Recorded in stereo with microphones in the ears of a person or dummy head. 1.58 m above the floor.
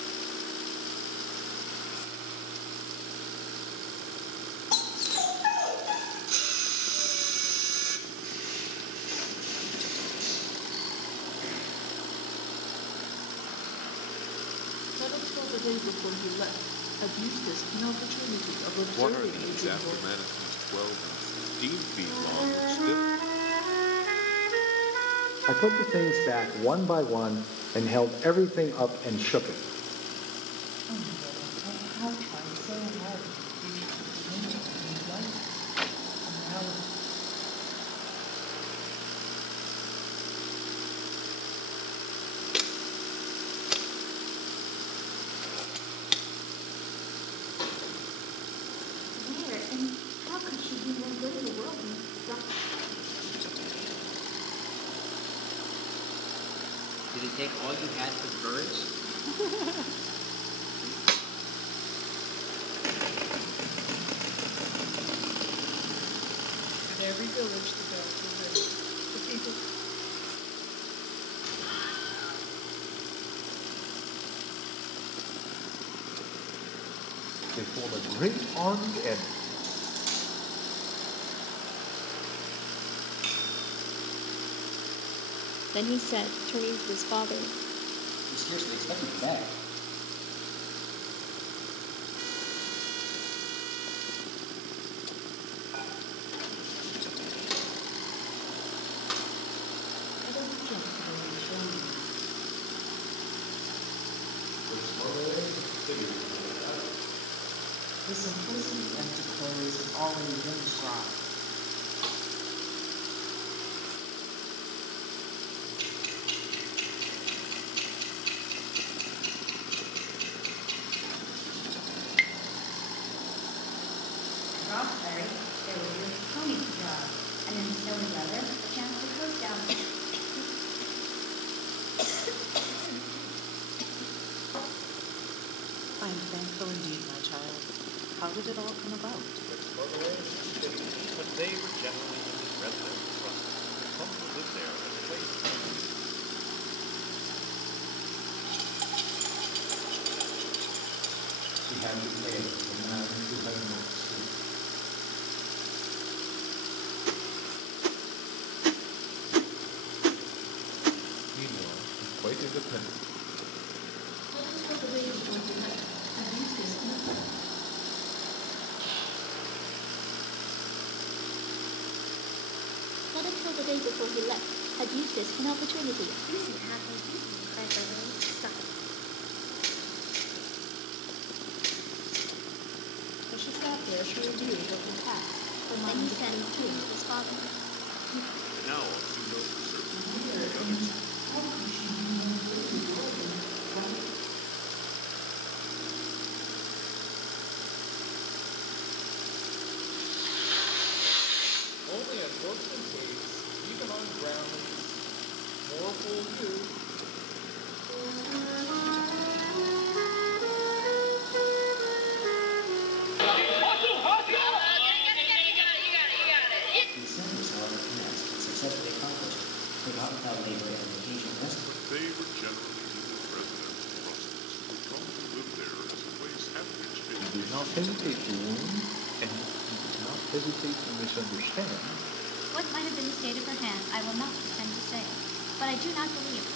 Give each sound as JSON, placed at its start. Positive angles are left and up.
{"t": 4.7, "sound": "a dog barking", "side_deg": 65, "distance_m": 3.0}
{"t": 6.3, "sound": "a drill", "side_deg": -75, "distance_m": 2.0}
{"t": 8.1, "sound": "crushing", "side_deg": -50, "distance_m": 7.5}
{"t": 15.0, "sound": "a woman speaking", "side_deg": 65, "distance_m": 1.5}
{"t": 19.0, "sound": "a man speaking", "side_deg": 55, "distance_m": 0.6}
{"t": 22.0, "sound": "a flute", "side_deg": -55, "distance_m": 1.2}
{"t": 25.5, "sound": "a man speaking", "side_deg": 20, "distance_m": 0.9}
{"t": 30.9, "sound": "a woman speaking", "side_deg": -10, "distance_m": 1.7}
{"t": 35.8, "sound": "a clap", "side_deg": -5, "distance_m": 0.5}
{"t": 42.5, "sound": "a camera shutter", "side_deg": 5, "distance_m": 0.9}
{"t": 47.6, "sound": "a squeak", "side_deg": 30, "distance_m": 2.0}
{"t": 49.2, "sound": "a woman speaking", "side_deg": -5, "distance_m": 5.0}
{"t": 52.5, "sound": "a gunshot", "side_deg": 30, "distance_m": 6.0}
{"t": 57.1, "sound": "a man speaking", "side_deg": 0, "distance_m": 2.0}
{"t": 59.0, "sound": "laughter", "side_deg": -5, "distance_m": 0.5}
{"t": 61.1, "sound": "a snare drum", "side_deg": -50, "distance_m": 0.6}
{"t": 62.5, "sound": "a zipper", "side_deg": -20, "distance_m": 1.9}
{"t": 66.9, "sound": "a woman speaking", "side_deg": 45, "distance_m": 1.2}
{"t": 68.5, "sound": "a cowbell", "side_deg": 45, "distance_m": 2.5}
{"t": 71.4, "sound": "an explosion", "side_deg": 75, "distance_m": 1.3}
{"t": 77.5, "sound": "a man speaking", "side_deg": 10, "distance_m": 0.8}
{"t": 79.6, "sound": "a dropped coin", "side_deg": -70, "distance_m": 6.5}
{"t": 83.2, "sound": "a bicycle bell", "side_deg": -45, "distance_m": 6.5}
{"t": 85.7, "sound": "a woman speaking", "side_deg": 25, "distance_m": 0.5}
{"t": 88.3, "sound": "a man speaking", "side_deg": 25, "distance_m": 2.5}
{"t": 92.2, "sound": "a trumpet", "side_deg": -80, "distance_m": 0.5}
{"t": 95.7, "sound": "dishes clattering", "side_deg": -45, "distance_m": 3.5}
{"t": 97.5, "sound": "a drawer", "side_deg": -5, "distance_m": 7.5}
{"t": 100.3, "sound": "a woman speaking", "side_deg": 55, "distance_m": 6.0}
{"t": 104.7, "sound": "a man speaking", "side_deg": 50, "distance_m": 9.5}
{"t": 108.1, "sound": "a woman speaking", "side_deg": -25, "distance_m": 3.0}
{"t": 112.0, "sound": "a snare drum", "side_deg": -20, "distance_m": 1.3}
{"t": 115.8, "sound": "ticking", "side_deg": -20, "distance_m": 5.0}
{"t": 122.2, "sound": "tapping", "side_deg": 5, "distance_m": 0.7}
{"t": 124.5, "sound": "a woman speaking", "side_deg": 15, "distance_m": 8.5}
{"t": 129.7, "sound": "a cough", "side_deg": 45, "distance_m": 1.9}
{"t": 134.5, "sound": "a cupboard door", "side_deg": 25, "distance_m": 1.4}
{"t": 136.0, "sound": "a woman speaking", "side_deg": -15, "distance_m": 1.0}
{"t": 139.5, "sound": "a man speaking", "side_deg": -60, "distance_m": 2.0}
{"t": 141.2, "sound": "a man speaking", "side_deg": -10, "distance_m": 1.1}
{"t": 145.4, "sound": "a squeak", "side_deg": -45, "distance_m": 2.5}
{"t": 148.5, "sound": "cutlery clinking", "side_deg": -40, "distance_m": 1.6}
{"t": 151.7, "sound": "a man speaking", "side_deg": -35, "distance_m": 9.0}
{"t": 157.1, "sound": "a whoosh", "side_deg": -65, "distance_m": 0.6}
{"t": 161.3, "sound": "a man speaking", "side_deg": 75, "distance_m": 1.0}
{"t": 164.3, "sound": "a woman speaking", "side_deg": 65, "distance_m": 5.5}
{"t": 167.1, "sound": "a thud", "side_deg": -60, "distance_m": 1.9}
{"t": 168.8, "sound": "whispering", "side_deg": -45, "distance_m": 0.6}
{"t": 173.1, "sound": "a woman speaking", "side_deg": -25, "distance_m": 0.9}
{"t": 176.2, "sound": "a woman speaking", "side_deg": 45, "distance_m": 1.8}
{"t": 177.7, "sound": "a camera shutter", "side_deg": -45, "distance_m": 1.5}
{"t": 183.3, "sound": "a woman speaking", "side_deg": 70, "distance_m": 0.7}
{"t": 185.9, "sound": "a woman speaking", "side_deg": 70, "distance_m": 0.7}
{"t": 188.6, "sound": "a man speaking", "side_deg": 55, "distance_m": 0.8}
{"t": 189.9, "sound": "a woman speaking", "side_deg": -55, "distance_m": 3.0}
{"t": 199.9, "sound": "tearing paper", "side_deg": 0, "distance_m": 10.0}
{"t": 201.9, "sound": "a woman speaking", "side_deg": 30, "distance_m": 1.5}
{"t": 207.9, "sound": "a flute", "side_deg": -60, "distance_m": 1.9}
{"t": 213.2, "sound": "a shout", "side_deg": 35, "distance_m": 1.4}
{"t": 216.9, "sound": "a man speaking", "side_deg": 30, "distance_m": 2.5}
{"t": 221.7, "sound": "a man speaking", "side_deg": -65, "distance_m": 1.0}
{"t": 227.2, "sound": "a man speaking", "side_deg": -10, "distance_m": 1.0}
{"t": 232.5, "sound": "a woman speaking", "side_deg": 10, "distance_m": 1.7}